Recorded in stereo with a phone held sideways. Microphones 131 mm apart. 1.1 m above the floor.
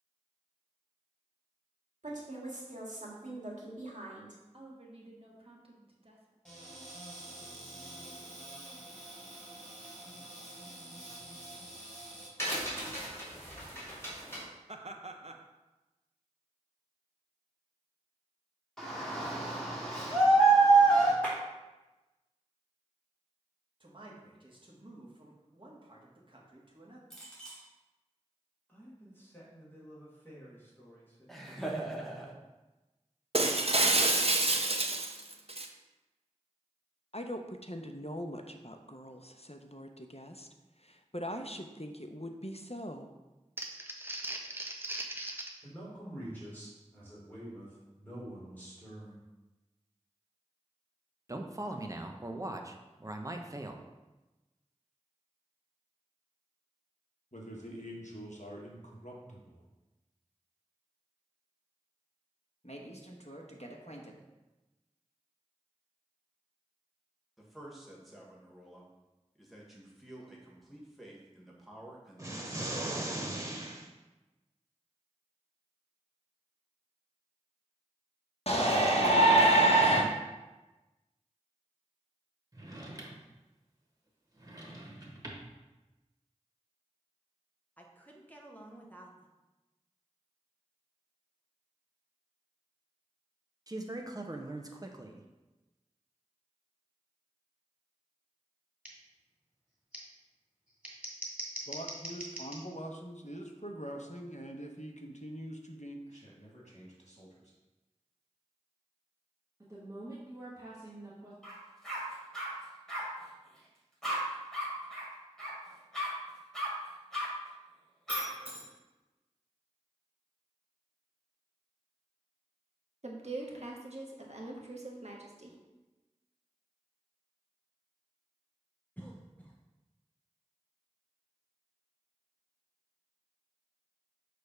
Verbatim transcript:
But there was still something lurking behind. Oliver needed no prompting to deafen it. To migrate is to move from one part of the country to another. I've been set in the middle of a fairy story, sister. I don't pretend to know much about girls, said Lord de Guest, but I should think it would be so. In Melcombe Regis, as at Weymouth, no one was stirring. Don't follow me now, or watch, or I might fail. Whether the angels are incorruptible. Made Eastern tour to get acquainted. The first, said Savonarola, is that you feel a complete faith in the power and the I couldn't get along without them. She is very clever and learns quickly. But his convalescence is progressing, and if he continues to gain... I should have never changed to soldiers. At the moment you are passing the... Subdued passages of unobtrusive majesty.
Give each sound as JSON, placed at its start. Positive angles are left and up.
{"t": 2.0, "sound": "a woman speaking", "side_deg": -85, "distance_m": 2.0}
{"t": 4.5, "sound": "a woman speaking", "side_deg": -50, "distance_m": 1.3}
{"t": 6.5, "sound": "a cupboard door", "side_deg": 10, "distance_m": 3.0}
{"t": 12.4, "sound": "a crack", "side_deg": 20, "distance_m": 2.0}
{"t": 14.7, "sound": "laughter", "side_deg": -60, "distance_m": 0.6}
{"t": 18.8, "sound": "a shout", "side_deg": 5, "distance_m": 2.5}
{"t": 21.2, "sound": "a clap", "side_deg": 10, "distance_m": 2.5}
{"t": 23.8, "sound": "a man speaking", "side_deg": -40, "distance_m": 1.5}
{"t": 27.1, "sound": "a clink", "side_deg": 10, "distance_m": 3.0}
{"t": 28.7, "sound": "a man speaking", "side_deg": 20, "distance_m": 2.0}
{"t": 31.3, "sound": "laughter", "side_deg": 5, "distance_m": 1.1}
{"t": 33.3, "sound": "breaking glass", "side_deg": -55, "distance_m": 0.6}
{"t": 37.1, "sound": "a woman speaking", "side_deg": 55, "distance_m": 0.5}
{"t": 43.6, "sound": "crumpling", "side_deg": -15, "distance_m": 0.6}
{"t": 45.6, "sound": "a man speaking", "side_deg": 15, "distance_m": 3.0}
{"t": 51.3, "sound": "a man speaking", "side_deg": -25, "distance_m": 0.6}
{"t": 57.3, "sound": "a man speaking", "side_deg": 75, "distance_m": 1.1}
{"t": 62.6, "sound": "a man speaking", "side_deg": 60, "distance_m": 1.1}
{"t": 67.4, "sound": "a man speaking", "side_deg": 0, "distance_m": 1.4}
{"t": 72.2, "sound": "an explosion", "side_deg": -25, "distance_m": 0.9}
{"t": 78.5, "sound": "a shout", "side_deg": 55, "distance_m": 1.4}
{"t": 82.5, "sound": "a drawer", "side_deg": -30, "distance_m": 1.1}
{"t": 87.8, "sound": "a woman speaking", "side_deg": 15, "distance_m": 1.0}
{"t": 93.7, "sound": "a man speaking", "side_deg": -30, "distance_m": 0.6}
{"t": 98.8, "sound": "scissors", "side_deg": -10, "distance_m": 1.9}
{"t": 101.7, "sound": "a man speaking", "side_deg": 70, "distance_m": 0.8}
{"t": 106.1, "sound": "a man speaking", "side_deg": 65, "distance_m": 1.8}
{"t": 109.6, "sound": "a woman speaking", "side_deg": -25, "distance_m": 1.4}
{"t": 111.4, "sound": "a dog barking", "side_deg": 5, "distance_m": 1.7}
{"t": 118.1, "sound": "breaking glass", "side_deg": -10, "distance_m": 2.0}
{"t": 123.0, "sound": "a woman speaking", "side_deg": -60, "distance_m": 1.2}
{"t": 129.0, "sound": "a cough", "side_deg": 15, "distance_m": 0.6}